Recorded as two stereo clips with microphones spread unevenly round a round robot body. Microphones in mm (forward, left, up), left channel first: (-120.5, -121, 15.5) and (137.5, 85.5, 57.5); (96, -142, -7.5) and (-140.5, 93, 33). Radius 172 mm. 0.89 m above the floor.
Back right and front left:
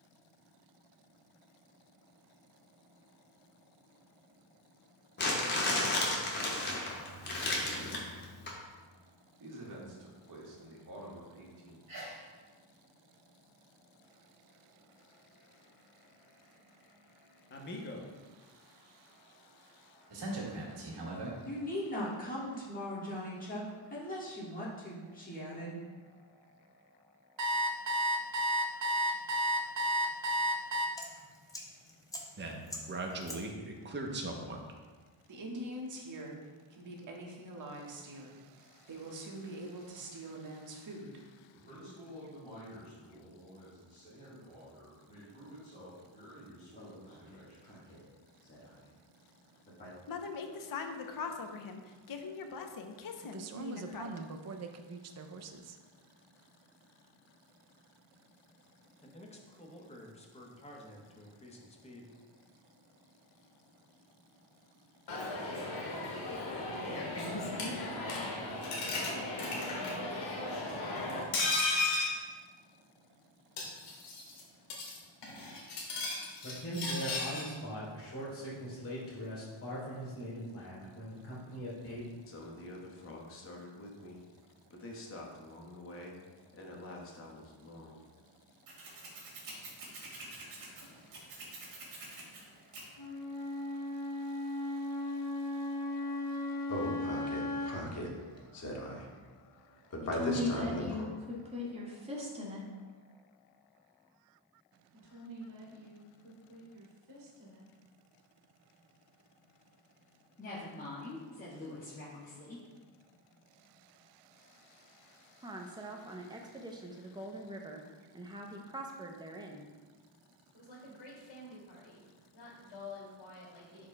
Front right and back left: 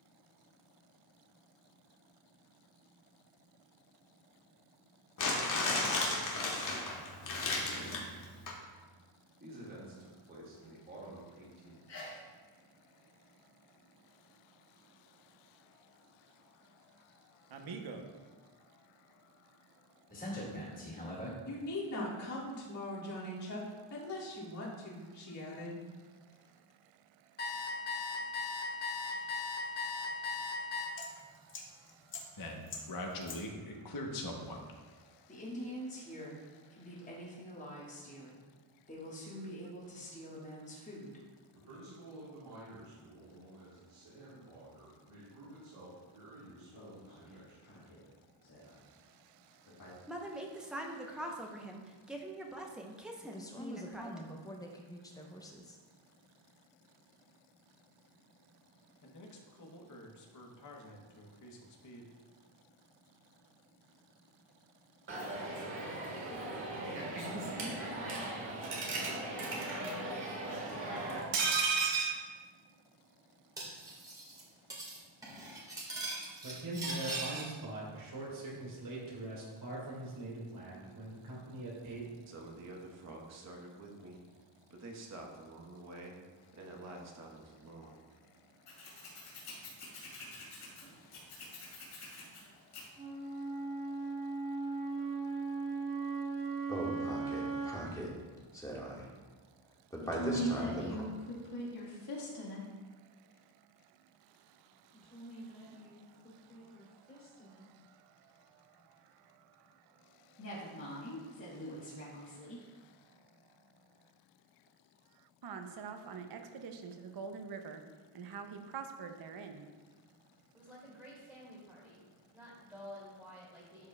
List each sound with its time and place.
5.2 s crumpling: 80° right, 1.4 m
9.4 s a man speaking: 70° left, 1.7 m
11.9 s a sneeze: 5° right, 3 m
17.5 s a man speaking: 160° left, 1.0 m
20.1 s a man speaking: 20° left, 2 m
21.4 s a woman speaking: 80° right, 2.5 m
27.4 s an alarm clock: 20° left, 0.7 m
31.0 s dripping: 70° right, 1.0 m
32.4 s a man speaking: 25° right, 1.0 m
35.3 s a woman speaking: 15° left, 1.4 m
41.5 s a man speaking: 145° left, 3.5 m
46.7 s a man speaking: 80° right, 2 m
50.1 s a woman speaking: 135° right, 0.9 m
53.2 s a woman speaking: 20° left, 0.6 m
59.0 s a man speaking: 75° right, 1.2 m
65.1 s a dropped coin: 170° right, 1.7 m
71.3 s dishes clattering: 160° left, 1.4 m
73.6 s cutlery clinking: 145° right, 1.9 m
76.4 s a man speaking: 170° left, 3.5 m
82.3 s a man speaking: 175° left, 1.3 m
88.7 s scissors: 5° left, 2 m
93.0 s a flute: 155° right, 1.4 m
96.7 s a man speaking: 120° right, 1.5 m
100.0 s a woman speaking: 35° right, 1.8 m
104.9 s a woman speaking: 15° left, 2.5 m
110.4 s a woman speaking: 85° right, 1.3 m
115.4 s a woman speaking: 120° left, 0.7 m
120.5 s a woman speaking: 140° right, 3 m